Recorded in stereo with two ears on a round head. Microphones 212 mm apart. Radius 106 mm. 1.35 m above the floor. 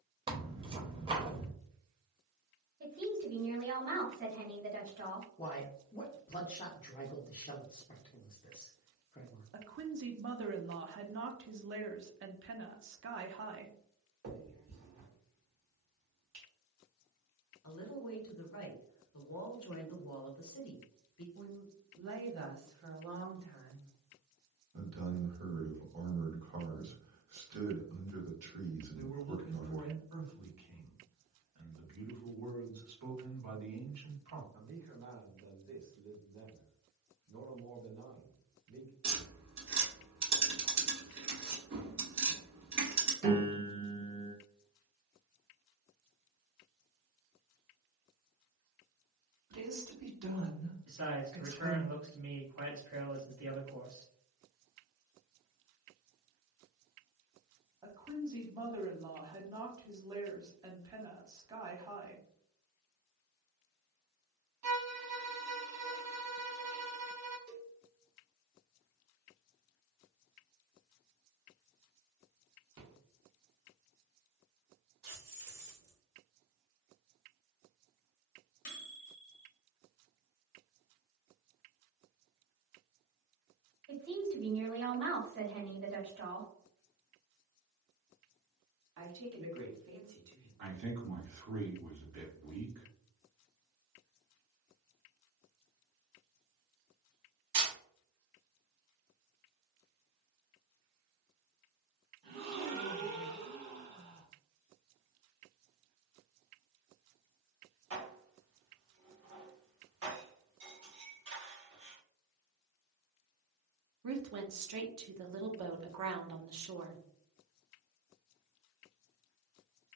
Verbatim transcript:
It seems to be nearly all mouth, said Henny the Dutch doll. Why, what bloodshot, draggled, disheveled spectacle is this? Cried Mark. A quinzied mother-in-law had knocked his lares and penna sky high. A little way to the right, the wall joined the wall of the city. It would lay thus for a long time. A dun herd of armored cars stood under the trees in the courtyard. They were looking for an earthly king, and the beautiful words spoken by the ancient prophet. A meeker man than this lived never, nor a more benign. Meek. It is to be done. Besides, the return looks to me quite as perilous as the other course. A quinzied mother-in-law had knocked his lares and penna sky high. It seems to be nearly all mouth, said Henny the Dutch doll. I've taken a great fancy to him. I think my three was a bit weak. Ruth went straight to the little boat aground on the shore.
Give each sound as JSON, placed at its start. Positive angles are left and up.
{"t": 0.3, "sound": "tearing paper", "side_deg": -20, "distance_m": 0.7}
{"t": 2.8, "sound": "a woman speaking", "side_deg": -35, "distance_m": 1.4}
{"t": 5.4, "sound": "a man speaking", "side_deg": 25, "distance_m": 0.6}
{"t": 9.5, "sound": "a woman speaking", "side_deg": -50, "distance_m": 0.5}
{"t": 14.2, "sound": "a finger snap", "side_deg": -55, "distance_m": 1.7}
{"t": 17.6, "sound": "a woman speaking", "side_deg": 60, "distance_m": 0.8}
{"t": 21.4, "sound": "a woman speaking", "side_deg": -60, "distance_m": 0.9}
{"t": 24.7, "sound": "a man speaking", "side_deg": -45, "distance_m": 1.3}
{"t": 28.9, "sound": "a man speaking", "side_deg": -80, "distance_m": 1.3}
{"t": 34.5, "sound": "a man speaking", "side_deg": -75, "distance_m": 1.2}
{"t": 39.0, "sound": "tapping", "side_deg": -40, "distance_m": 1.7}
{"t": 43.2, "sound": "a piano", "side_deg": -40, "distance_m": 1.4}
{"t": 49.5, "sound": "a woman speaking", "side_deg": -65, "distance_m": 1.7}
{"t": 50.9, "sound": "a man speaking", "side_deg": -70, "distance_m": 1.3}
{"t": 57.8, "sound": "a woman speaking", "side_deg": -15, "distance_m": 0.9}
{"t": 64.6, "sound": "a violin", "side_deg": -70, "distance_m": 1.4}
{"t": 67.5, "sound": "a cowbell", "side_deg": -40, "distance_m": 1.3}
{"t": 72.8, "sound": "a rattle", "side_deg": -50, "distance_m": 1.2}
{"t": 75.0, "sound": "keys jangling", "side_deg": -45, "distance_m": 1.8}
{"t": 78.7, "sound": "a microwave", "side_deg": 35, "distance_m": 0.8}
{"t": 83.9, "sound": "a woman speaking", "side_deg": -50, "distance_m": 1.9}
{"t": 89.0, "sound": "a woman speaking", "side_deg": -55, "distance_m": 1.3}
{"t": 90.6, "sound": "a man speaking", "side_deg": -50, "distance_m": 1.3}
{"t": 97.5, "sound": "a camera shutter", "side_deg": -60, "distance_m": 1.3}
{"t": 102.2, "sound": "a gasp", "side_deg": -30, "distance_m": 1.4}
{"t": 107.9, "sound": "dishes clattering", "side_deg": -55, "distance_m": 1.7}
{"t": 114.0, "sound": "a woman speaking", "side_deg": -70, "distance_m": 0.7}